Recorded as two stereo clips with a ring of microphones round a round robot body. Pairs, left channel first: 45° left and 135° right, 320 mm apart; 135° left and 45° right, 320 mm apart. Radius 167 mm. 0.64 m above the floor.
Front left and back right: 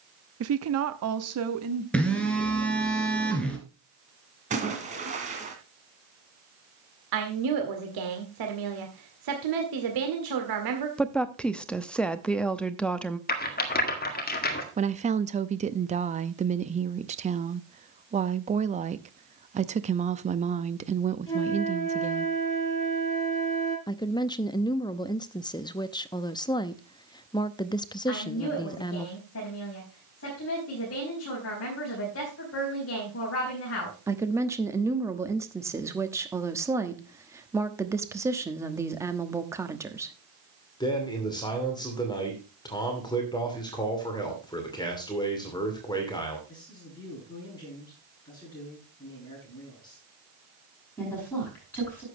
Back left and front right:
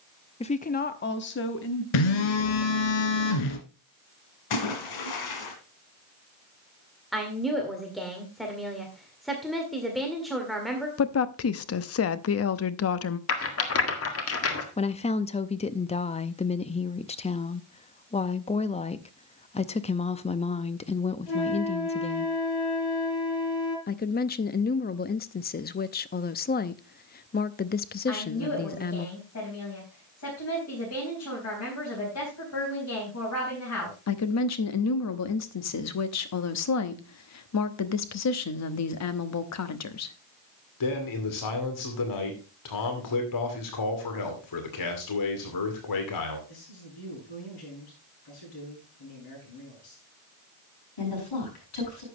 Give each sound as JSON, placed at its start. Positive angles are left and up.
{"t": 0.4, "sound": "a woman speaking", "azimuth_deg": -160, "distance_m": 0.7}
{"t": 1.9, "sound": "a phone buzzing", "azimuth_deg": 130, "distance_m": 1.7}
{"t": 4.5, "sound": "a splash", "azimuth_deg": 155, "distance_m": 2.0}
{"t": 7.1, "sound": "a woman speaking", "azimuth_deg": -135, "distance_m": 1.9}
{"t": 11.0, "sound": "a woman speaking", "azimuth_deg": 130, "distance_m": 0.7}
{"t": 13.3, "sound": "a rattle", "azimuth_deg": 100, "distance_m": 1.8}
{"t": 14.8, "sound": "a woman speaking", "azimuth_deg": -175, "distance_m": 0.6}
{"t": 21.3, "sound": "a flute", "azimuth_deg": 125, "distance_m": 7.5}
{"t": 23.9, "sound": "a woman speaking", "azimuth_deg": 110, "distance_m": 0.6}
{"t": 28.1, "sound": "a woman speaking", "azimuth_deg": 95, "distance_m": 4.5}
{"t": 34.1, "sound": "a woman speaking", "azimuth_deg": 145, "distance_m": 1.1}
{"t": 40.8, "sound": "a man speaking", "azimuth_deg": 120, "distance_m": 2.5}
{"t": 46.5, "sound": "a man speaking", "azimuth_deg": 125, "distance_m": 8.0}
{"t": 51.0, "sound": "a woman speaking", "azimuth_deg": 130, "distance_m": 8.0}